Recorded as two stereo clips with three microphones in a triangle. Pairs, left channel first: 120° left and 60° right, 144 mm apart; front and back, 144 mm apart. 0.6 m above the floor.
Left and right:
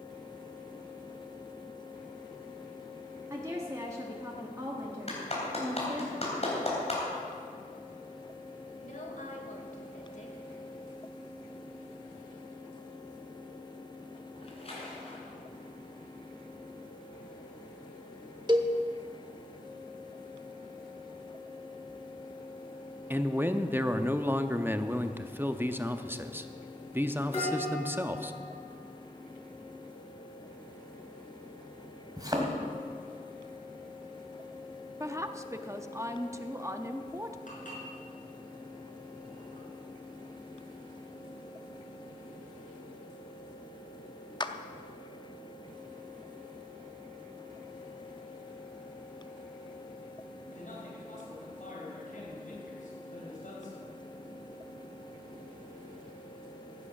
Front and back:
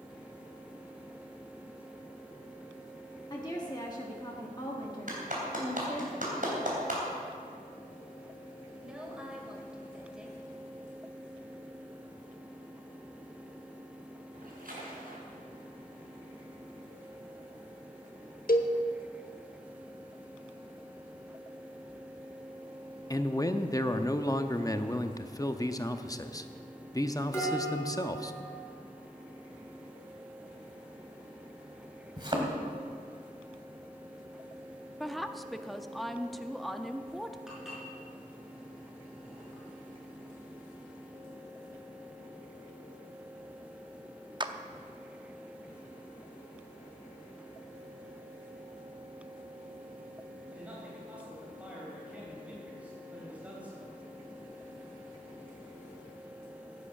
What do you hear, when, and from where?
3.3 s a woman speaking: 20° right, 1.2 m
5.1 s a clap: 160° left, 3.5 m
8.8 s a woman speaking: 95° left, 2.5 m
14.3 s a splash: 165° left, 3.5 m
18.5 s a cowbell: straight ahead, 0.9 m
23.1 s a man speaking: 5° right, 0.6 m
27.3 s dishes clattering: 75° left, 4 m
32.2 s a thud: 120° right, 1.7 m
35.0 s a woman speaking: 90° right, 0.6 m
37.5 s dishes clattering: 95° left, 4.5 m
44.4 s a clap: 155° left, 0.6 m
50.5 s a man speaking: 100° left, 3.5 m